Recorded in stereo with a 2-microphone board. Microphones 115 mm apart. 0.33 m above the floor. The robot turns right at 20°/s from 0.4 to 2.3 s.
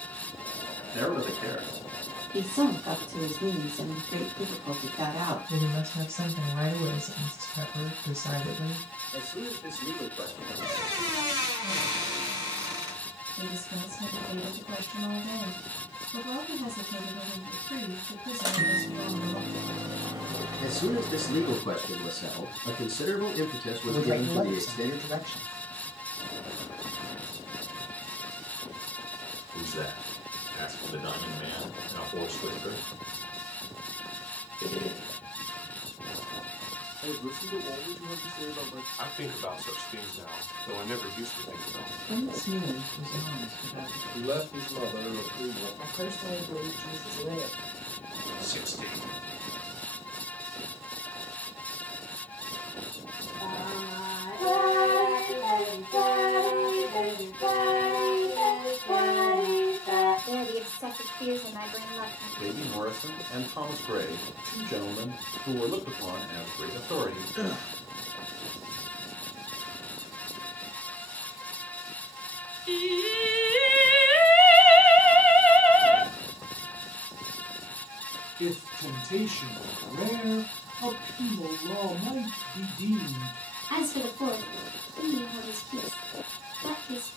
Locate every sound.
0.9 s a man speaking: 15° right (ahead or behind), 1.9 m; by 1.7 s 30° right (ahead or behind), 1.9 m
2.3 s a woman speaking: 45° right (ahead or behind), 2.5 m
5.5 s a woman speaking: 25° right (ahead or behind), 1.5 m
9.1 s a man speaking: 20° left (ahead or behind), 1.5 m
10.6 s a squeak: 35° right (ahead or behind), 2.5 m
13.4 s a woman speaking: 45° right (ahead or behind), 3 m
18.4 s a microwave: 35° right (ahead or behind), 0.8 m
20.6 s a man speaking: 55° left (ahead or behind), 2.0 m
23.9 s a man speaking: 35° right (ahead or behind), 1.3 m
29.5 s a man speaking: 65° left (ahead or behind), 2.5 m
34.6 s a gunshot: 45° left (ahead or behind), 1.0 m
37.0 s a man speaking: 20° right (ahead or behind), 0.9 m
39.0 s a man speaking: centre (ahead or behind), 1.3 m
42.1 s a woman speaking: 60° right (ahead or behind), 3 m
44.1 s a man speaking: 25° right (ahead or behind), 1.1 m
45.8 s a woman speaking: 20° left (ahead or behind), 1.2 m
48.4 s a man speaking: 25° left (ahead or behind), 1.5 m
53.4 s singing: 45° left (ahead or behind), 2 m
60.2 s a woman speaking: 30° right (ahead or behind), 1.1 m
62.4 s a man speaking: 25° right (ahead or behind), 1.1 m
67.3 s a gasp: 5° right (ahead or behind), 0.7 m
72.7 s singing: 10° left (ahead or behind), 0.7 m
78.4 s a man speaking: 65° right (ahead or behind), 2.5 m
83.7 s a woman speaking: 40° right (ahead or behind), 2 m